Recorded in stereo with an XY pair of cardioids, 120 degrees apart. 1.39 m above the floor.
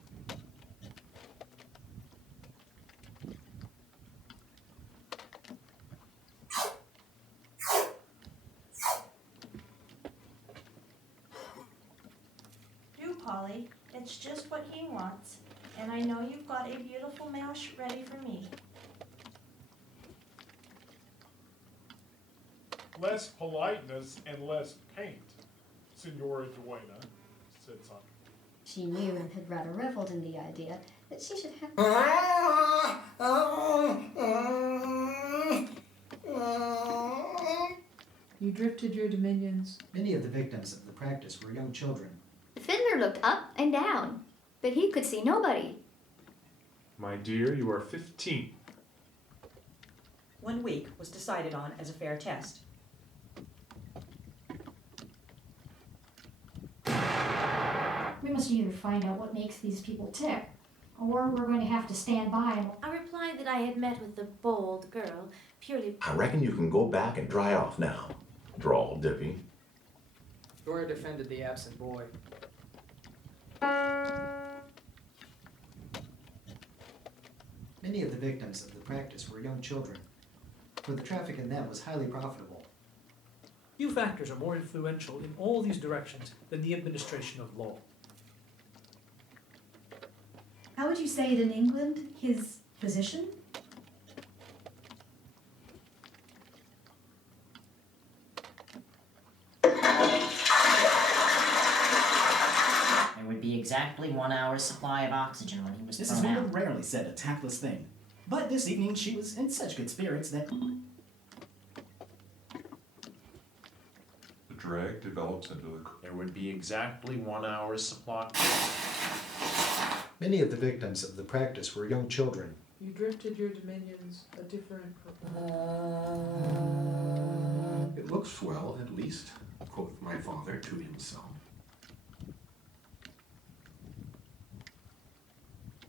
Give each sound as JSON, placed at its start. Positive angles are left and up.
{"t": 6.5, "sound": "tape being pulled", "azimuth_deg": -70, "distance_m": 1.1}
{"t": 13.0, "sound": "a woman speaking", "azimuth_deg": -65, "distance_m": 0.9}
{"t": 23.0, "sound": "a man speaking", "azimuth_deg": 20, "distance_m": 0.8}
{"t": 28.7, "sound": "a woman speaking", "azimuth_deg": 20, "distance_m": 1.0}
{"t": 31.8, "sound": "crying", "azimuth_deg": 70, "distance_m": 0.5}
{"t": 38.4, "sound": "a woman speaking", "azimuth_deg": -70, "distance_m": 1.1}
{"t": 39.9, "sound": "a man speaking", "azimuth_deg": -65, "distance_m": 1.0}
{"t": 42.6, "sound": "a woman speaking", "azimuth_deg": 35, "distance_m": 0.6}
{"t": 47.0, "sound": "a man speaking", "azimuth_deg": 5, "distance_m": 0.6}
{"t": 50.4, "sound": "a man speaking", "azimuth_deg": -5, "distance_m": 0.7}
{"t": 56.9, "sound": "an explosion", "azimuth_deg": -20, "distance_m": 0.5}
{"t": 58.2, "sound": "a woman speaking", "azimuth_deg": -60, "distance_m": 1.0}
{"t": 62.8, "sound": "a woman speaking", "azimuth_deg": -55, "distance_m": 0.6}
{"t": 66.0, "sound": "a man speaking", "azimuth_deg": 15, "distance_m": 0.7}
{"t": 70.7, "sound": "a man speaking", "azimuth_deg": -60, "distance_m": 0.6}
{"t": 73.6, "sound": "a piano", "azimuth_deg": 35, "distance_m": 0.8}
{"t": 77.8, "sound": "a man speaking", "azimuth_deg": -55, "distance_m": 0.9}
{"t": 83.8, "sound": "a man speaking", "azimuth_deg": 70, "distance_m": 0.5}
{"t": 90.8, "sound": "a woman speaking", "azimuth_deg": -70, "distance_m": 1.1}
{"t": 99.6, "sound": "a toilet flushing", "azimuth_deg": 45, "distance_m": 0.6}
{"t": 103.2, "sound": "a man speaking", "azimuth_deg": -65, "distance_m": 1.0}
{"t": 106.0, "sound": "a man speaking", "azimuth_deg": -50, "distance_m": 0.9}
{"t": 110.5, "sound": "a ringtone", "azimuth_deg": -65, "distance_m": 1.0}
{"t": 114.5, "sound": "a man speaking", "azimuth_deg": -45, "distance_m": 0.8}
{"t": 116.0, "sound": "a man speaking", "azimuth_deg": 0, "distance_m": 0.7}
{"t": 118.3, "sound": "a zipper", "azimuth_deg": -60, "distance_m": 0.9}
{"t": 120.2, "sound": "a man speaking", "azimuth_deg": 30, "distance_m": 0.8}
{"t": 122.8, "sound": "a woman speaking", "azimuth_deg": 65, "distance_m": 0.5}
{"t": 125.2, "sound": "singing", "azimuth_deg": -35, "distance_m": 0.8}
{"t": 128.0, "sound": "a man speaking", "azimuth_deg": -60, "distance_m": 0.9}